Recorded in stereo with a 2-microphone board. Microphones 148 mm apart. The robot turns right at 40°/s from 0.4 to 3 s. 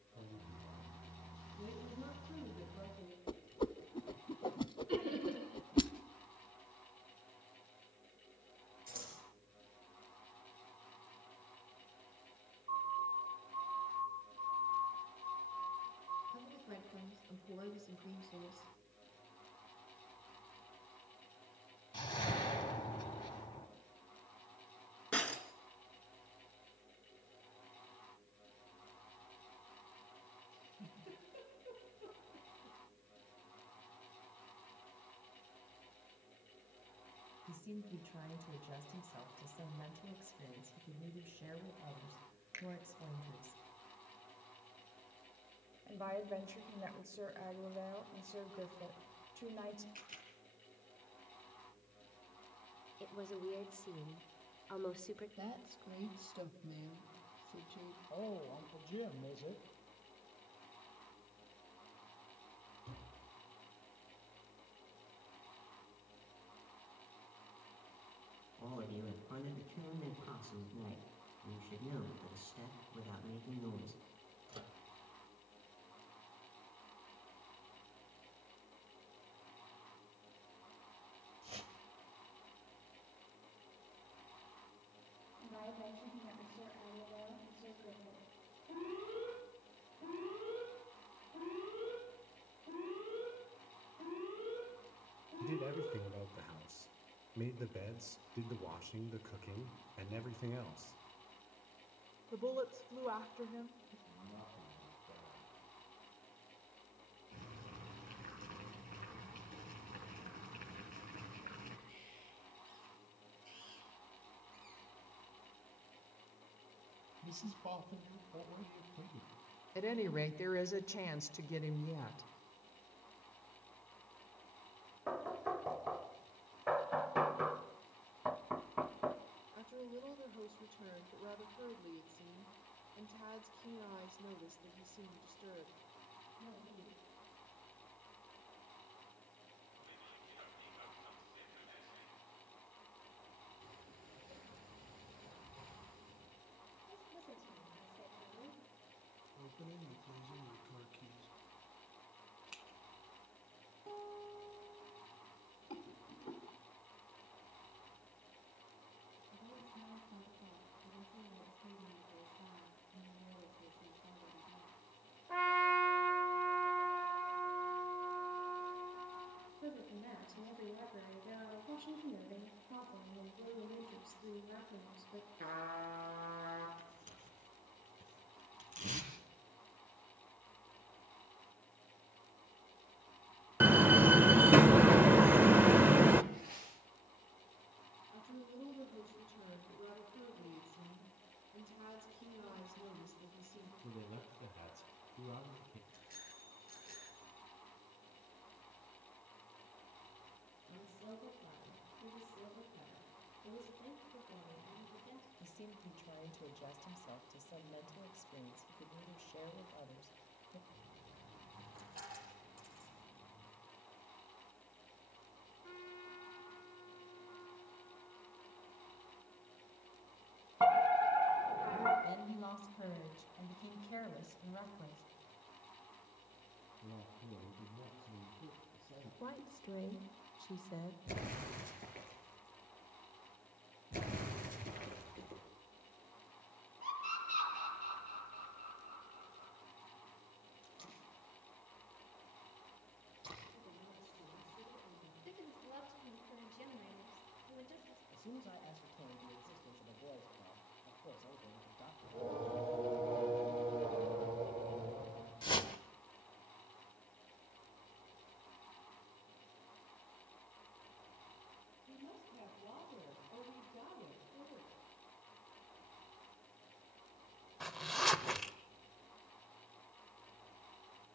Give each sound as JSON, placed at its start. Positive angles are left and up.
{"t": 0.1, "sound": "a man speaking", "side_deg": -35, "distance_m": 6.0}
{"t": 1.6, "sound": "a woman speaking", "azimuth_deg": -55, "distance_m": 6.0}
{"t": 3.3, "sound": "a whoosh", "side_deg": 35, "distance_m": 0.5}
{"t": 4.9, "sound": "laughter", "side_deg": -40, "distance_m": 4.5}
{"t": 8.9, "sound": "scissors", "side_deg": -80, "distance_m": 6.5}
{"t": 12.7, "sound": "a siren", "side_deg": -50, "distance_m": 5.0}
{"t": 16.3, "sound": "a woman speaking", "side_deg": -25, "distance_m": 4.5}
{"t": 21.9, "sound": "a whoosh", "side_deg": 35, "distance_m": 2.5}
{"t": 25.1, "sound": "breaking glass", "side_deg": 10, "distance_m": 1.9}
{"t": 30.5, "sound": "a giggle", "side_deg": -85, "distance_m": 5.0}
{"t": 37.5, "sound": "a woman speaking", "side_deg": -15, "distance_m": 3.0}
{"t": 42.5, "sound": "a finger snap", "side_deg": -20, "distance_m": 1.4}
{"t": 45.9, "sound": "a woman speaking", "side_deg": -20, "distance_m": 1.9}
{"t": 50.0, "sound": "a camera shutter", "side_deg": -70, "distance_m": 3.5}
{"t": 53.0, "sound": "a woman speaking", "side_deg": 5, "distance_m": 0.8}
{"t": 55.4, "sound": "a woman speaking", "side_deg": -35, "distance_m": 1.4}
{"t": 58.1, "sound": "a woman speaking", "side_deg": 40, "distance_m": 1.3}
{"t": 62.9, "sound": "tapping", "side_deg": -45, "distance_m": 3.0}
{"t": 68.6, "sound": "a man speaking", "side_deg": -15, "distance_m": 4.0}
{"t": 74.5, "sound": "a microwave", "side_deg": -35, "distance_m": 1.0}
{"t": 81.4, "sound": "a whoosh", "side_deg": -45, "distance_m": 1.5}
{"t": 85.4, "sound": "a woman speaking", "side_deg": -10, "distance_m": 7.0}
{"t": 88.7, "sound": "an alarm", "side_deg": -65, "distance_m": 10.0}
{"t": 95.4, "sound": "a man speaking", "side_deg": -20, "distance_m": 1.3}
{"t": 102.3, "sound": "a woman speaking", "side_deg": -20, "distance_m": 0.9}
{"t": 104.1, "sound": "a man speaking", "side_deg": -75, "distance_m": 7.0}
{"t": 107.3, "sound": "boiling", "side_deg": -70, "distance_m": 3.5}
{"t": 111.9, "sound": "a bird", "side_deg": -70, "distance_m": 3.5}
{"t": 117.2, "sound": "a man speaking", "side_deg": -55, "distance_m": 1.8}
{"t": 119.8, "sound": "a woman speaking", "side_deg": 20, "distance_m": 0.8}
{"t": 125.1, "sound": "knocking", "side_deg": -5, "distance_m": 0.8}
{"t": 129.5, "sound": "a woman speaking", "side_deg": -35, "distance_m": 1.0}
{"t": 136.3, "sound": "a woman speaking", "side_deg": -35, "distance_m": 6.5}
{"t": 139.8, "sound": "whispering", "side_deg": -35, "distance_m": 2.0}
{"t": 143.6, "sound": "breathing", "side_deg": -70, "distance_m": 5.0}
{"t": 146.9, "sound": "a woman speaking", "side_deg": -15, "distance_m": 9.5}
{"t": 149.4, "sound": "keys jangling", "side_deg": -5, "distance_m": 2.0}
{"t": 153.9, "sound": "a guitar", "side_deg": -40, "distance_m": 5.0}
{"t": 155.7, "sound": "a rattle", "side_deg": 40, "distance_m": 1.7}
{"t": 159.3, "sound": "a woman speaking", "side_deg": -45, "distance_m": 3.0}
{"t": 165.3, "sound": "a trumpet", "side_deg": -5, "distance_m": 8.5}
{"t": 169.6, "sound": "a woman speaking", "side_deg": -70, "distance_m": 6.0}
{"t": 175.4, "sound": "a trumpet", "side_deg": -80, "distance_m": 3.0}
{"t": 176.8, "sound": "tearing paper", "side_deg": -60, "distance_m": 3.0}
{"t": 183.6, "sound": "a door slam", "side_deg": -15, "distance_m": 0.6}
{"t": 186.3, "sound": "tearing paper", "side_deg": -85, "distance_m": 8.0}
{"t": 188.1, "sound": "a woman speaking", "side_deg": -40, "distance_m": 4.5}
{"t": 193.8, "sound": "a man speaking", "side_deg": -50, "distance_m": 3.0}
{"t": 195.9, "sound": "a bicycle bell", "side_deg": -85, "distance_m": 6.0}
{"t": 200.7, "sound": "a woman speaking", "side_deg": -45, "distance_m": 5.5}
{"t": 205.4, "sound": "a woman speaking", "side_deg": 50, "distance_m": 1.4}
{"t": 210.7, "sound": "a dropped coin", "side_deg": -85, "distance_m": 5.0}
{"t": 215.6, "sound": "a trumpet", "side_deg": 25, "distance_m": 2.5}
{"t": 220.6, "sound": "a fire alarm", "side_deg": -25, "distance_m": 5.0}
{"t": 222.0, "sound": "a woman speaking", "side_deg": 25, "distance_m": 2.5}
{"t": 226.8, "sound": "a man speaking", "side_deg": -70, "distance_m": 3.0}
{"t": 229.2, "sound": "a woman speaking", "side_deg": 30, "distance_m": 1.4}
{"t": 231.1, "sound": "an explosion", "side_deg": -75, "distance_m": 3.5}
{"t": 236.8, "sound": "a scream", "side_deg": -70, "distance_m": 8.5}
{"t": 240.6, "sound": "tape being pulled", "side_deg": -35, "distance_m": 8.5}
{"t": 243.5, "sound": "a woman speaking", "side_deg": -50, "distance_m": 5.5}
{"t": 245.2, "sound": "a woman speaking", "side_deg": -60, "distance_m": 3.0}
{"t": 248.1, "sound": "a man speaking", "side_deg": 40, "distance_m": 1.4}
{"t": 252.0, "sound": "singing", "side_deg": -35, "distance_m": 4.0}
{"t": 255.4, "sound": "a whoosh", "side_deg": 35, "distance_m": 1.1}
{"t": 261.9, "sound": "a woman speaking", "side_deg": -50, "distance_m": 7.0}
{"t": 267.6, "sound": "a zipper", "side_deg": 0, "distance_m": 1.0}